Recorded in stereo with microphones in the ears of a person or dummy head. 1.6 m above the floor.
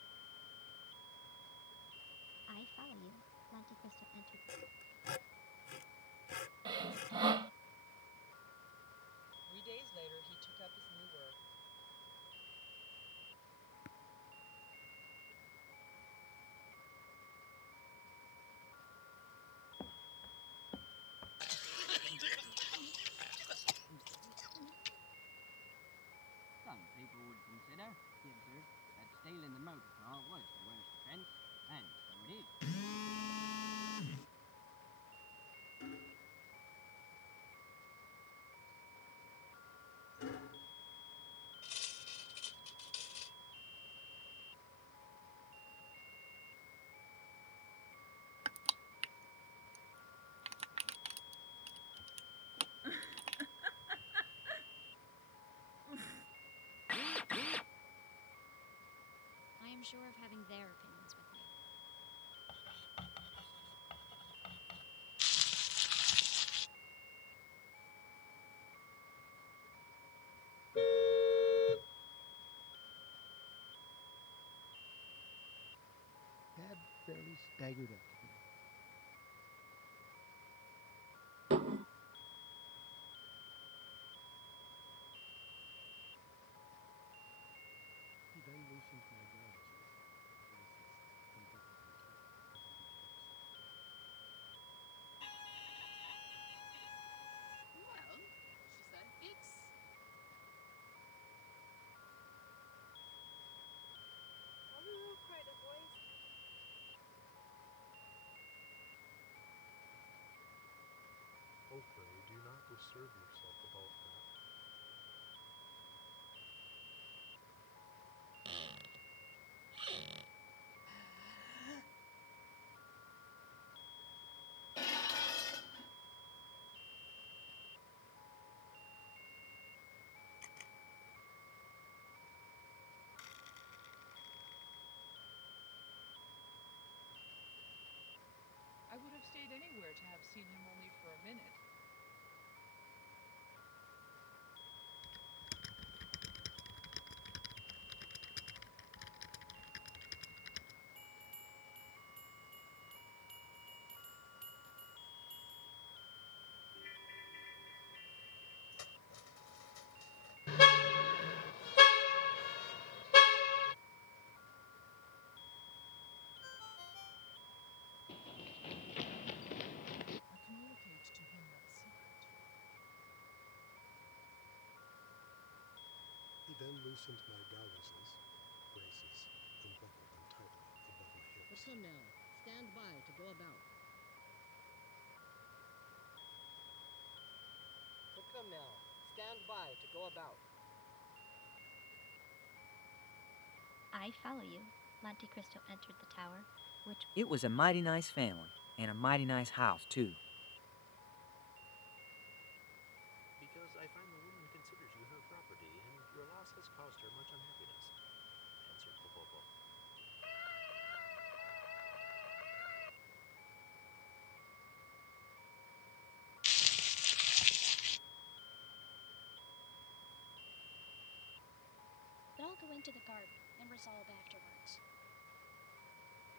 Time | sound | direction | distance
2.5 | a woman speaking | 70° left (ahead or behind) | ?
4.5 | sawing | 50° left (ahead or behind) | ?
6.7 | sawing | 25° right (ahead or behind) | ?
9.5 | a woman speaking | 25° left (ahead or behind) | ?
13.8 | tapping | 45° left (ahead or behind) | ?
19.8 | footsteps | 15° left (ahead or behind) | ?
21.4 | a cough | 70° left (ahead or behind) | ?
26.6 | a man speaking | 10° right (ahead or behind) | ?
32.6 | a phone buzzing | 65° left (ahead or behind) | ?
35.8 | hammering | 60° left (ahead or behind) | ?
41.6 | cutlery clinking | 35° left (ahead or behind) | ?
48.5 | crushing | 30° right (ahead or behind) | ?
52.8 | a giggle | 15° right (ahead or behind) | ?
56.9 | a drill | centre (ahead or behind) | ?
59.6 | a woman speaking | 65° left (ahead or behind) | ?
62.5 | writing | 30° left (ahead or behind) | ?
65.2 | crumpling | 65° left (ahead or behind) | ?
70.8 | a car horn | 35° left (ahead or behind) | ?
76.6 | a man speaking | 15° left (ahead or behind) | ?
81.5 | dishes clattering | 30° right (ahead or behind) | ?
88.3 | a man speaking | 25° left (ahead or behind) | ?
95.2 | a violin | 25° left (ahead or behind) | ?
97.7 | a woman speaking | 75° left (ahead or behind) | ?
104.7 | a woman speaking | 35° left (ahead or behind) | ?
111.7 | a man speaking | 15° left (ahead or behind) | ?
118.5 | a squeak | 25° right (ahead or behind) | ?
120.9 | breathing | 55° left (ahead or behind) | ?
124.8 | dishes clattering | 20° left (ahead or behind) | ?
130.4 | a camera shutter | 40° left (ahead or behind) | ?
133.2 | a rattle | 70° left (ahead or behind) | ?
138.9 | a woman speaking | 15° left (ahead or behind) | ?
145.0 | typing on a keyboard | 50° left (ahead or behind) | ?
150.9 | a bell | centre (ahead or behind) | ?
156.7 | a ringtone | 50° left (ahead or behind) | ?
158.7 | keys jangling | 70° left (ahead or behind) | ?
160.5 | a car horn | 50° left (ahead or behind) | ?
166.4 | a ringtone | 65° left (ahead or behind) | ?
168.1 | running footsteps | 30° left (ahead or behind) | ?
170.3 | a woman speaking | 80° left | ?
176.5 | a man speaking | 90° left | ?
181.5 | a man speaking | 30° left (ahead or behind) | ?
188.2 | a man speaking | 10° left (ahead or behind) | ?
193.9 | a woman speaking | centre (ahead or behind) | ?
197.2 | a man speaking | 20° left (ahead or behind) | ?
203.4 | a man speaking | 30° left (ahead or behind) | ?
210.2 | a scream | 75° left (ahead or behind) | ?
216.4 | crumpling | 35° left (ahead or behind) | ?
222.4 | a woman speaking | 40° left (ahead or behind) | ?